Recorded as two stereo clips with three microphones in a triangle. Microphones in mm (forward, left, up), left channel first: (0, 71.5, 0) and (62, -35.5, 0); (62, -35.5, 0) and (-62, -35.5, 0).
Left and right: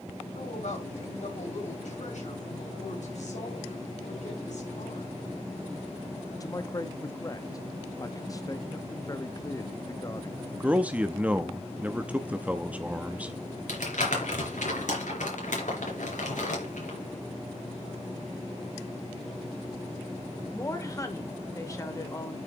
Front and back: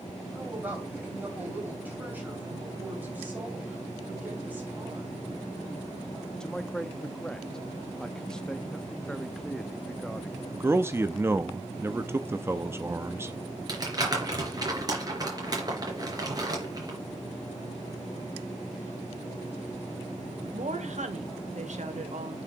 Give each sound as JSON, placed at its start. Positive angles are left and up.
{"t": 0.3, "sound": "a woman speaking", "azimuth_deg": 105, "distance_m": 3.5}
{"t": 6.4, "sound": "a man speaking", "azimuth_deg": 80, "distance_m": 0.7}
{"t": 10.5, "sound": "a man speaking", "azimuth_deg": -130, "distance_m": 0.6}
{"t": 13.7, "sound": "crumpling", "azimuth_deg": 120, "distance_m": 4.0}
{"t": 20.5, "sound": "a woman speaking", "azimuth_deg": 180, "distance_m": 2.0}